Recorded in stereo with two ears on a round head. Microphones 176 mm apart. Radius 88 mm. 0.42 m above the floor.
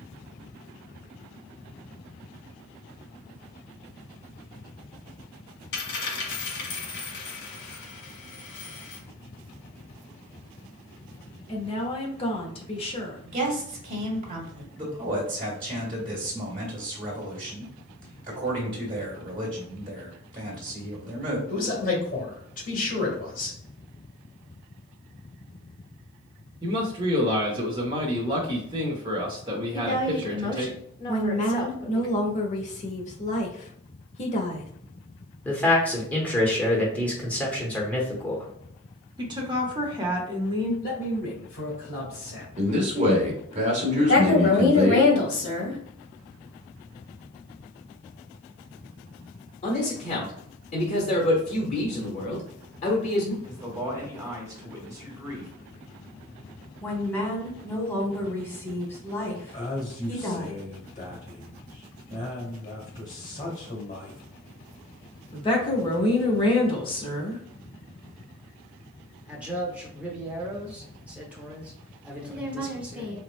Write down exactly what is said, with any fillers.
And now I am gone, to be sure. Guests came promptly. The poets have chanted this momentous revolution according to their religion, their fantasy, or their mood. It was at my corner. To be sure it was. You must realize it was a mighty lucky thing for us that we had yeah, a picture to take. When man no longer receives life, he dies. The facts of interest show that these conceptions are mythical. We took off her hat and leaned. Let me ring for a club set. In this way, passengers may be Marlena Randall, sir. On this account, and because there are but few bees in the world, I would be as as the law any eyes to witness your grief. When man no longer receives life, as you he say died. At that age, and after such a life. Rebecca Rowena Randall, sir. At Judge Riviero's, said Torres, having to their mother's maid.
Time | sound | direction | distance
5.7 | a dropped coin | 60° left (ahead or behind) | 1.7 m
11.5 | a woman speaking | 30° left (ahead or behind) | 0.9 m
13.2 | a woman speaking | 40° right (ahead or behind) | 1.4 m
14.8 | a man speaking | 25° right (ahead or behind) | 1.8 m
21.5 | a man speaking | 45° left (ahead or behind) | 1.8 m
26.6 | a man speaking | 25° right (ahead or behind) | 0.8 m
29.7 | a woman speaking | 25° left (ahead or behind) | 1.1 m
31.1 | a woman speaking | 35° left (ahead or behind) | 0.9 m
35.5 | a man speaking | 10° left (ahead or behind) | 1.1 m
39.2 | a woman speaking | 20° right (ahead or behind) | 0.9 m
40.8 | a man speaking | 55° left (ahead or behind) | 2 m
42.6 | a man speaking | 35° right (ahead or behind) | 1.3 m
44.0 | a woman speaking | 60° left (ahead or behind) | 1.5 m
49.6 | a man speaking | 40° left (ahead or behind) | 1.1 m
53.4 | a man speaking | 15° right (ahead or behind) | 1.6 m
56.8 | a woman speaking | 10° left (ahead or behind) | 1.5 m
59.5 | a man speaking | 45° left (ahead or behind) | 1.7 m
65.3 | a woman speaking | 25° left (ahead or behind) | 0.9 m
69.3 | a man speaking | 5° right (ahead or behind) | 0.7 m
72.2 | a woman speaking | 5° right (ahead or behind) | 1.1 m